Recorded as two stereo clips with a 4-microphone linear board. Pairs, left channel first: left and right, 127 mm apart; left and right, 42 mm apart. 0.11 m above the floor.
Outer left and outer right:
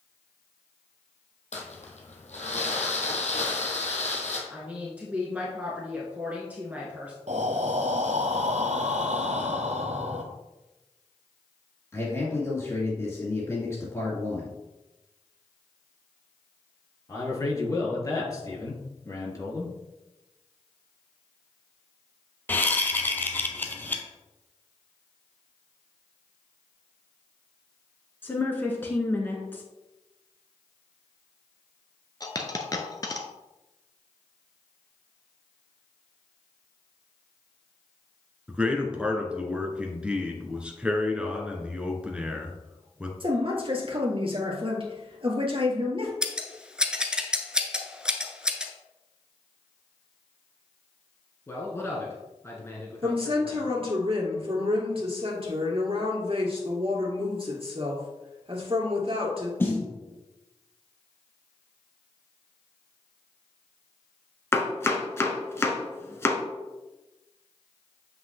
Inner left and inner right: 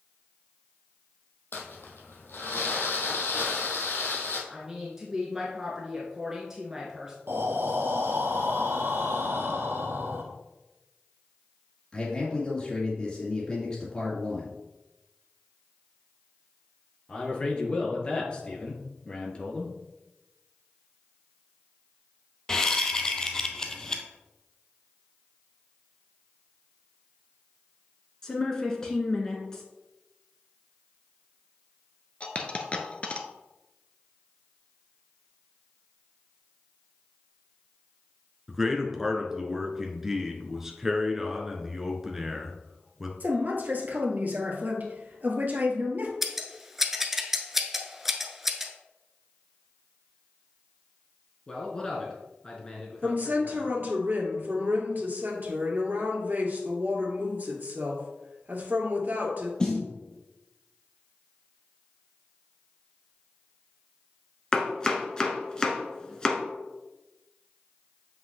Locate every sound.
1.5 s crumpling: 70° left (ahead or behind), 1.6 m
4.5 s a woman speaking: 10° right (ahead or behind), 1.6 m
7.3 s breathing: 75° right (ahead or behind), 0.9 m
11.9 s a man speaking: 25° left (ahead or behind), 2.5 m
17.1 s a man speaking: 30° left (ahead or behind), 1.9 m
22.5 s a whoosh: 15° left (ahead or behind), 0.8 m
28.2 s a woman speaking: 15° left (ahead or behind), 1.6 m
32.2 s a dropped coin: 30° left (ahead or behind), 0.9 m
38.5 s a man speaking: 10° right (ahead or behind), 1.2 m
43.2 s a man speaking: 50° right (ahead or behind), 1.9 m
46.2 s scissors: 10° right (ahead or behind), 0.8 m
51.5 s a man speaking: 20° left (ahead or behind), 1.4 m
53.0 s a woman speaking: 50° right (ahead or behind), 2 m
59.6 s a snare drum: 20° left (ahead or behind), 2.5 m
64.5 s chopping: 20° left (ahead or behind), 1.1 m